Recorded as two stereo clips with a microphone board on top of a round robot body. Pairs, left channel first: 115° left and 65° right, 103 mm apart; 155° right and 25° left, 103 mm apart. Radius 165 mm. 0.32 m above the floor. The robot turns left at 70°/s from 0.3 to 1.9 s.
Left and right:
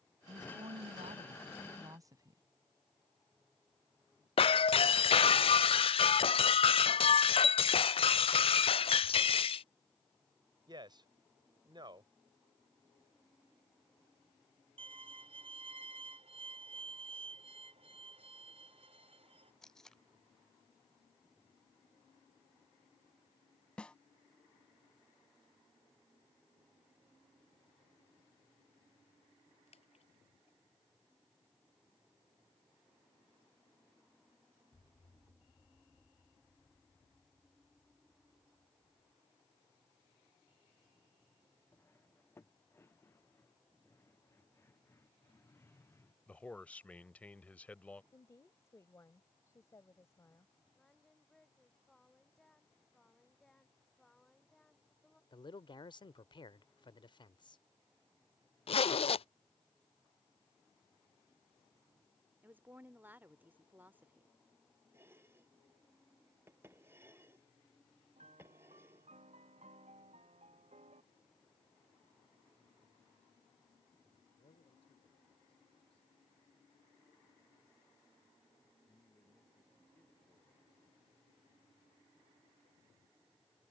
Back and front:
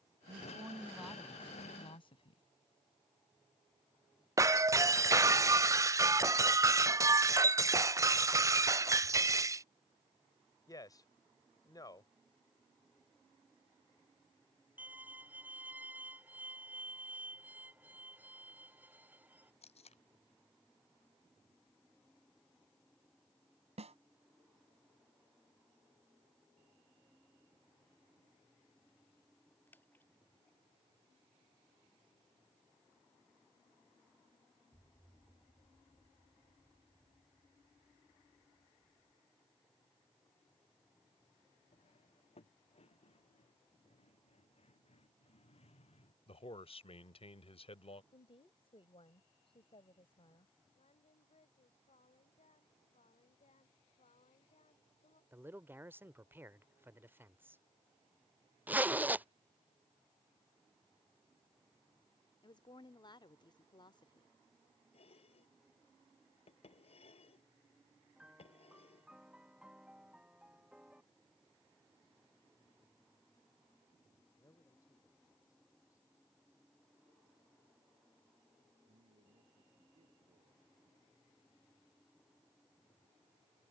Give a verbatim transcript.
It's born in Radha philosophy. Yes. No. The horse maintained his headlong. Indeed, sweet one, she said with a smile. London Bridge is falling down, falling down, falling down. The little garrison prepared for the defense. I was born in the latter with decent philosophy. Where were they taking us, I suppose? You admit that you did board.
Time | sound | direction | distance
0.3 | a woman speaking | 10° right | ?
4.4 | breaking glass | 80° left | ?
10.7 | a man speaking | 110° right | ?
14.8 | a violin | 50° right | ?
19.6 | tape being pulled | 160° right | ?
23.8 | a snare drum | 30° left | ?
29.7 | a splash | 130° left | ?
34.7 | an explosion | 100° left | ?
41.7 | cutlery clinking | straight behind | ?
46.3 | a man speaking | 170° right | ?
48.1 | a woman speaking | 175° left | ?
50.8 | singing | 165° right | ?
55.3 | a man speaking | 85° left | ?
58.7 | a zipper | 95° left | ?
62.4 | a woman speaking | 135° right | ?
64.9 | dishes clattering | 135° right | ?
68.2 | a piano | 60° right | ?
74.4 | a man speaking | 140° left | ?
78.9 | a man speaking | 40° left | ?